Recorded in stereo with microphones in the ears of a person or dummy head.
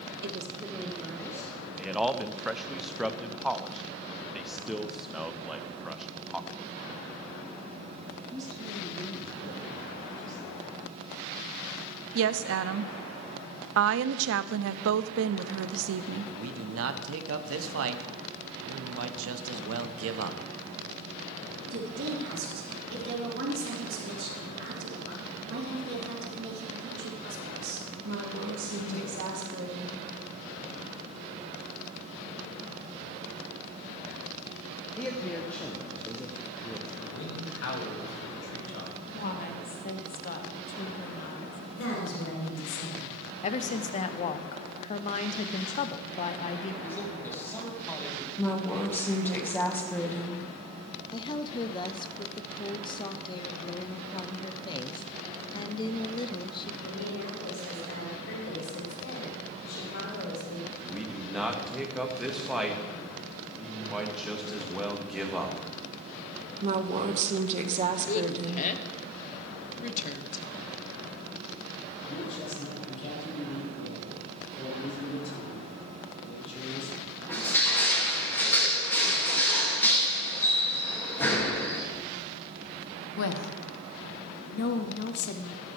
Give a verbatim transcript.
It was prettily furnished. They had all been freshly scrubbed and polished. They still smelled like crushed coffee. Yes, Adam. I and the chaplain have both been with her this evening. We do not take up this fight. We might just as well give up. The Dean asked if there were one sentence which had to go up, might have the effect of making the country prosperous. My words seem to exasperate him. He appeared changed as if with green owls in the treetop. Wise, then it stopped between her eyes. That is what I need to say. Ever since that walk, her mind had been troubled by ideas. My words seemed to exasperate him. I held her thus with the cold, soft air blowing upon her face, and in a little she began to listen her face instead. She follows me. We do not take up this fight. We might just as well give up. My words seemed to exasperate him. Eh? Return to Well, no, no, said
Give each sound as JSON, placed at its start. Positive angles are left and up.
{"t": 0.2, "sound": "a woman speaking", "side_deg": -50, "distance_m": 0.8}
{"t": 1.8, "sound": "a man speaking", "side_deg": 0, "distance_m": 0.6}
{"t": 8.2, "sound": "a man speaking", "side_deg": -20, "distance_m": 7.5}
{"t": 12.2, "sound": "a woman speaking", "side_deg": -75, "distance_m": 0.5}
{"t": 16.2, "sound": "a man speaking", "side_deg": -85, "distance_m": 0.8}
{"t": 21.7, "sound": "a woman speaking", "side_deg": -75, "distance_m": 4.0}
{"t": 28.0, "sound": "a woman speaking", "side_deg": -85, "distance_m": 3.0}
{"t": 35.0, "sound": "a man speaking", "side_deg": 10, "distance_m": 0.8}
{"t": 37.0, "sound": "a man speaking", "side_deg": 70, "distance_m": 2.5}
{"t": 39.1, "sound": "a woman speaking", "side_deg": 45, "distance_m": 1.1}
{"t": 41.7, "sound": "a woman speaking", "side_deg": 85, "distance_m": 6.0}
{"t": 43.4, "sound": "a woman speaking", "side_deg": 35, "distance_m": 0.7}
{"t": 46.8, "sound": "a man speaking", "side_deg": 10, "distance_m": 2.0}
{"t": 48.4, "sound": "a woman speaking", "side_deg": 5, "distance_m": 1.7}
{"t": 51.1, "sound": "a woman speaking", "side_deg": 25, "distance_m": 0.7}
{"t": 56.8, "sound": "a woman speaking", "side_deg": 85, "distance_m": 7.5}
{"t": 60.7, "sound": "a man speaking", "side_deg": 0, "distance_m": 1.7}
{"t": 66.6, "sound": "a woman speaking", "side_deg": -40, "distance_m": 1.1}
{"t": 68.1, "sound": "a woman speaking", "side_deg": 40, "distance_m": 1.0}
{"t": 72.1, "sound": "a man speaking", "side_deg": 35, "distance_m": 6.5}
{"t": 77.3, "sound": "crushing", "side_deg": 10, "distance_m": 2.5}
{"t": 83.2, "sound": "a woman speaking", "side_deg": 80, "distance_m": 1.0}
{"t": 84.5, "sound": "a woman speaking", "side_deg": 55, "distance_m": 0.7}